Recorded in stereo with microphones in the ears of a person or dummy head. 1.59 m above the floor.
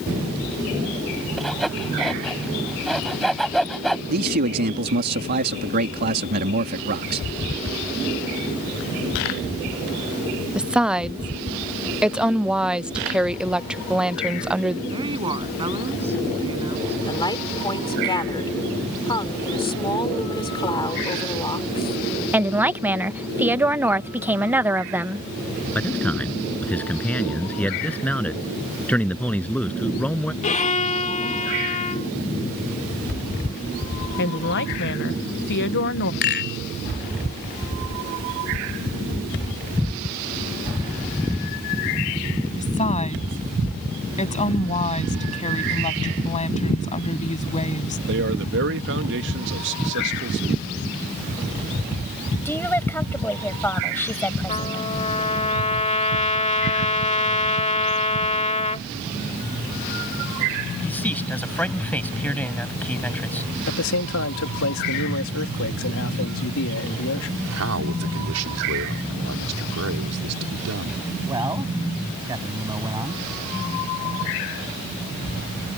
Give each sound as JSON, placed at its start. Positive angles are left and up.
{"t": 1.4, "sound": "sawing", "side_deg": 0}
{"t": 4.1, "sound": "a man speaking", "side_deg": -50}
{"t": 10.6, "sound": "a woman speaking", "side_deg": -5}
{"t": 14.9, "sound": "a woman speaking", "side_deg": -30}
{"t": 17.1, "sound": "a woman speaking", "side_deg": 20}
{"t": 22.3, "sound": "a woman speaking", "side_deg": -10}
{"t": 25.8, "sound": "a man speaking", "side_deg": 5}
{"t": 30.4, "sound": "a violin", "side_deg": 35}
{"t": 34.2, "sound": "a woman speaking", "side_deg": 60}
{"t": 36.2, "sound": "a rattle", "side_deg": 50}
{"t": 42.6, "sound": "a woman speaking", "side_deg": 30}
{"t": 48.1, "sound": "a man speaking", "side_deg": -70}
{"t": 52.5, "sound": "a woman speaking", "side_deg": 10}
{"t": 54.5, "sound": "a trumpet", "side_deg": 35}
{"t": 60.8, "sound": "a man speaking", "side_deg": 5}
{"t": 63.7, "sound": "a man speaking", "side_deg": 75}
{"t": 67.4, "sound": "a man speaking", "side_deg": -90}
{"t": 71.2, "sound": "a man speaking", "side_deg": -20}